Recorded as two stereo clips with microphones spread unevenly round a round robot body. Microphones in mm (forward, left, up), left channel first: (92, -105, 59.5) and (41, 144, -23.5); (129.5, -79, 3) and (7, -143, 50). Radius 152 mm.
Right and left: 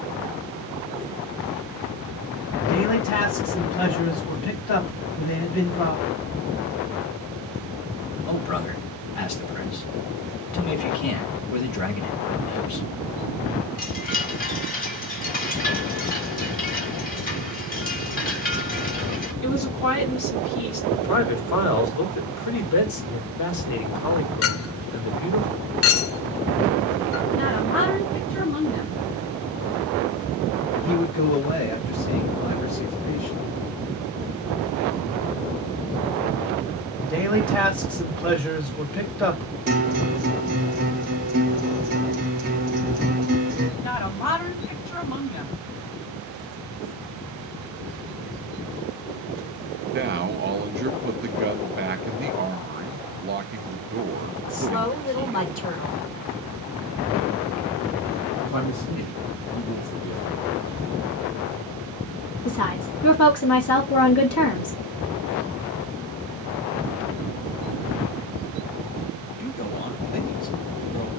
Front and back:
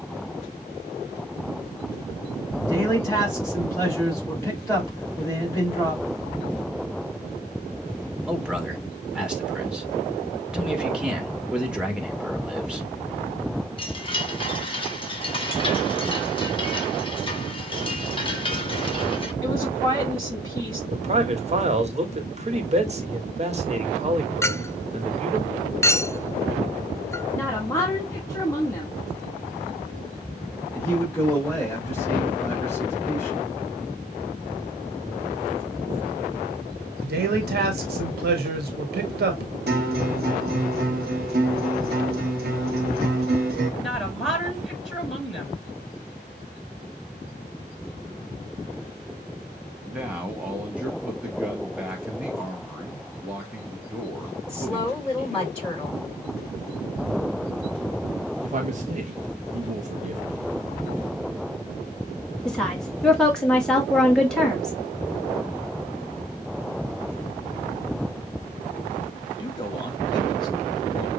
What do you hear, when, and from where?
2.6 s a man speaking: 40° right, 4 m
8.3 s a man speaking: 65° right, 2.5 m
13.8 s a chime: 30° right, 1.7 m
19.4 s a woman speaking: 40° right, 5 m
20.9 s a man speaking: 105° right, 1.7 m
24.4 s a clink: 35° right, 0.6 m
27.3 s a woman speaking: 30° right, 1.6 m
30.7 s a man speaking: 50° right, 3.5 m
37.0 s a man speaking: 170° right, 1.6 m
39.7 s a guitar: 160° left, 0.7 m
43.8 s a woman speaking: 60° right, 5.5 m
49.9 s a man speaking: 110° left, 0.8 m
54.5 s a woman speaking: 50° right, 5 m
58.4 s a man speaking: 110° right, 1.1 m
62.5 s a woman speaking: 45° right, 1.7 m
69.4 s a man speaking: 15° right, 1.9 m